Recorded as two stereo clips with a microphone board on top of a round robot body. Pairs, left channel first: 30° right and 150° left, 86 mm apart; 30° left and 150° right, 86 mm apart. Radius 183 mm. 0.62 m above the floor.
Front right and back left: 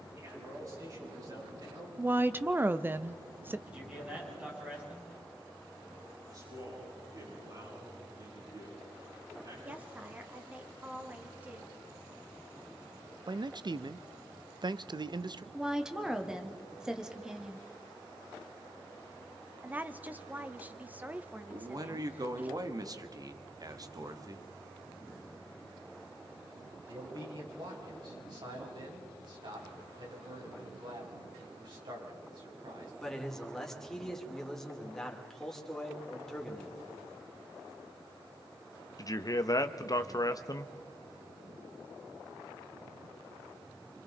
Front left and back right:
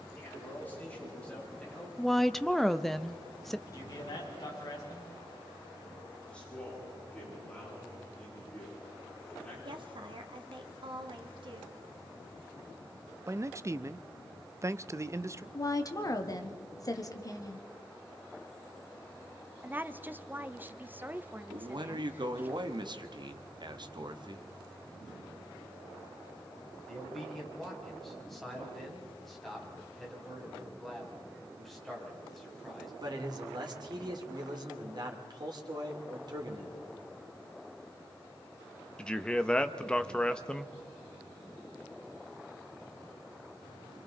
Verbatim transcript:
Why, tomorrow then. So, did you hear that, Doctor Eisman? School didn't allow us to do it. Yes, sire, as they always do. By next evening, thanks to the industry... Why, tomorrow then, said his companion. And that is just why you should be sorry for me, sister. When are you going away, Mister Dean? Asked Dorothy. The obedient Watkins sidled in and stopped with Pettigrew and Gladwin, who started with surprise. But it is a less tedious realism than that of Tolstoy or Turgenev. Did you hear that? The doctor asked them.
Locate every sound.
0.1 s a man speaking: 95° left, 8 m; by 1.9 s 115° left, 6.5 m
2.0 s a woman speaking: 115° left, 0.9 m
3.7 s a man speaking: 75° left, 5 m
6.2 s a man speaking: 110° left, 10 m
9.7 s a woman speaking: 140° right, 2.5 m
13.3 s a man speaking: 160° left, 0.7 m
15.5 s a woman speaking: 70° left, 1.8 m
19.6 s a woman speaking: 175° right, 1.1 m
21.5 s a man speaking: 170° right, 1.5 m
26.9 s a man speaking: 120° left, 5 m
33.0 s a man speaking: 115° right, 3 m
39.0 s a man speaking: 45° right, 1.0 m